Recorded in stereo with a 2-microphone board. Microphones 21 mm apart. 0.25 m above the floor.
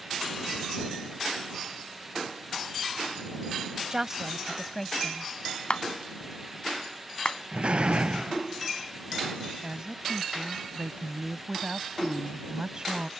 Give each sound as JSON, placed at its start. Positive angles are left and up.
{"t": 3.9, "sound": "a woman speaking", "side_deg": -30}
{"t": 5.7, "sound": "a clap", "side_deg": 50}
{"t": 7.5, "sound": "a door slam", "side_deg": -65}
{"t": 9.6, "sound": "a woman speaking", "side_deg": -35}